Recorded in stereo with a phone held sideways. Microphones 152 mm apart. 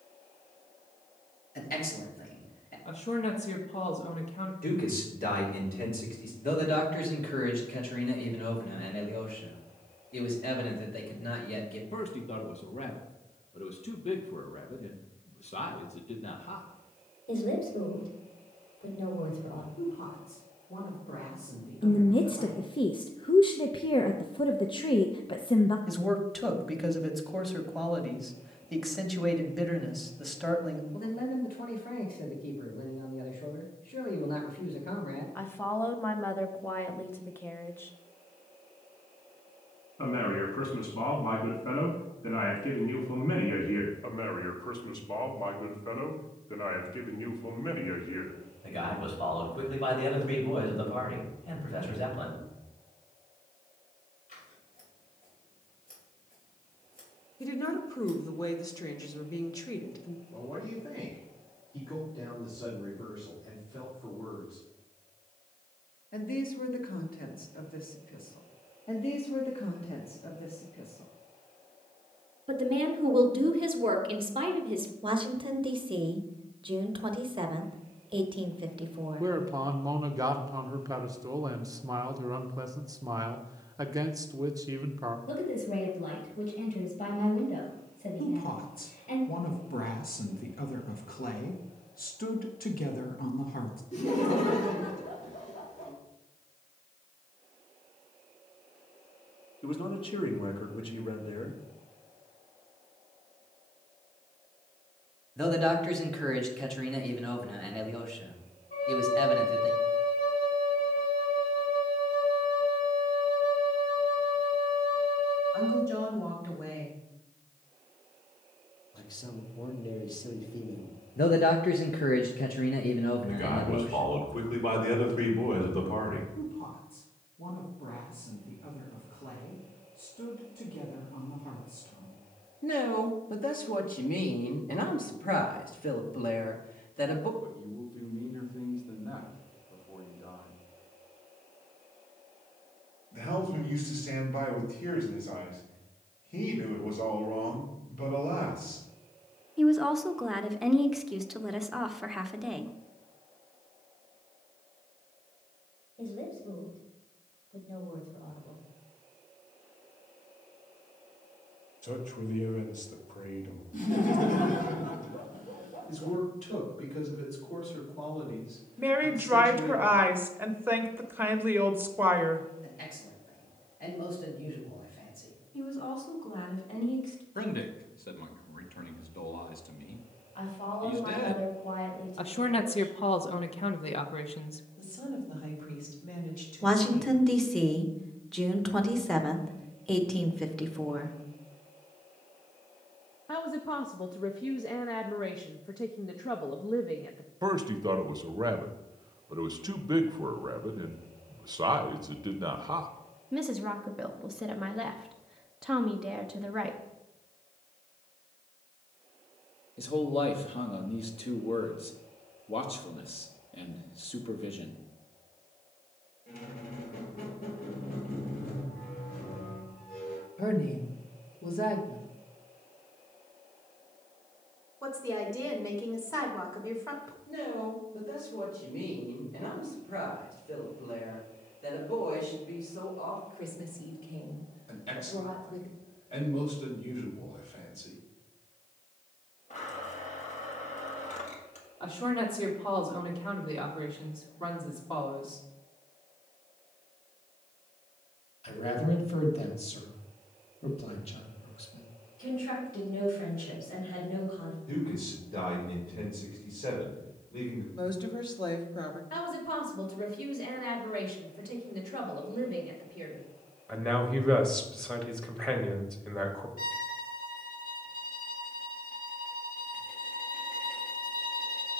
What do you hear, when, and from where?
1.6 s a man speaking: 75° left (ahead or behind), 2.5 m
2.9 s a woman speaking: 50° left (ahead or behind), 1.0 m
4.6 s a man speaking: 75° left (ahead or behind), 3 m
6.4 s a man speaking: 75° left (ahead or behind), 2 m
11.9 s a man speaking: 45° left (ahead or behind), 0.9 m
17.3 s a woman speaking: 70° left (ahead or behind), 3.5 m
19.8 s a woman speaking: 85° left, 2.5 m
21.8 s a woman speaking: 35° left (ahead or behind), 0.5 m
25.9 s a man speaking: centre (ahead or behind), 1.2 m
30.9 s a man speaking: 80° left, 1.7 m
35.4 s a woman speaking: 15° left (ahead or behind), 0.7 m
40.0 s a man speaking: 35° left (ahead or behind), 1.6 m
44.0 s a man speaking: 25° left (ahead or behind), 1.4 m
48.6 s a man speaking: 50° left (ahead or behind), 4 m
54.3 s scissors: 60° left (ahead or behind), 3.5 m
57.4 s a woman speaking: 25° left (ahead or behind), 1.1 m
60.3 s a man speaking: 40° left (ahead or behind), 2.5 m
66.1 s a woman speaking: 75° left (ahead or behind), 1.4 m
68.9 s a woman speaking: 40° left (ahead or behind), 1.2 m
72.5 s a woman speaking: 40° right (ahead or behind), 0.8 m
75.0 s a woman speaking: 35° right (ahead or behind), 1.0 m
79.2 s a man speaking: 25° right (ahead or behind), 0.6 m
85.3 s a woman speaking: 60° left (ahead or behind), 4.5 m
88.2 s a woman speaking: 75° left (ahead or behind), 1.0 m
93.9 s laughter: 55° left (ahead or behind), 2.5 m
99.6 s a man speaking: 35° left (ahead or behind), 1.3 m
105.4 s a man speaking: 5° left (ahead or behind), 1.7 m
108.7 s a flute: 90° left, 4.5 m
115.5 s a woman speaking: 20° left (ahead or behind), 3 m
118.9 s a man speaking: 25° left (ahead or behind), 1.2 m
121.2 s a man speaking: 75° left (ahead or behind), 0.6 m
123.3 s a man speaking: 55° left (ahead or behind), 1.9 m
126.3 s a woman speaking: 75° left (ahead or behind), 2 m
132.6 s a woman speaking: 65° left (ahead or behind), 1.4 m
137.4 s a man speaking: 25° left (ahead or behind), 1.7 m
143.1 s a man speaking: 80° left, 3.5 m
149.6 s a woman speaking: centre (ahead or behind), 0.7 m
156.0 s a woman speaking: 65° left (ahead or behind), 4 m
161.8 s a man speaking: 55° left (ahead or behind), 1.3 m
163.7 s laughter: 60° left (ahead or behind), 1.3 m
165.9 s a man speaking: 50° left (ahead or behind), 4 m
168.8 s a woman speaking: 15° right (ahead or behind), 0.9 m
172.6 s a man speaking: 75° left (ahead or behind), 4.5 m
175.5 s a woman speaking: 50° left (ahead or behind), 2 m
177.3 s a man speaking: 80° left, 1.0 m
180.3 s a woman speaking: 50° left (ahead or behind), 2.5 m
182.2 s a woman speaking: 40° left (ahead or behind), 0.6 m
184.8 s a woman speaking: 65° left (ahead or behind), 3 m
186.6 s a woman speaking: centre (ahead or behind), 1.1 m
193.3 s a woman speaking: 25° left (ahead or behind), 0.6 m
197.4 s a man speaking: 25° right (ahead or behind), 0.7 m
203.3 s a woman speaking: 5° right (ahead or behind), 0.6 m
209.8 s a man speaking: 40° left (ahead or behind), 1.2 m
216.3 s a squeak: 75° left (ahead or behind), 1.9 m
220.4 s a woman speaking: 80° left, 1.5 m
224.8 s a woman speaking: 20° left (ahead or behind), 2 m
227.3 s a woman speaking: 80° left, 3.5 m
233.3 s a woman speaking: 65° left (ahead or behind), 2.5 m
234.7 s a man speaking: 45° left (ahead or behind), 3 m
239.5 s a blender: 50° left (ahead or behind), 1.5 m
241.8 s a woman speaking: 35° left (ahead or behind), 2.5 m
248.4 s a man speaking: 45° left (ahead or behind), 1.7 m
252.2 s a woman speaking: 70° left (ahead or behind), 4.5 m
254.7 s a man speaking: 75° left (ahead or behind), 4 m
257.7 s a woman speaking: 30° left (ahead or behind), 1.2 m
259.1 s a woman speaking: 75° left (ahead or behind), 3 m
263.7 s a man speaking: 5° left (ahead or behind), 1.5 m
266.6 s a violin: 65° left (ahead or behind), 1.4 m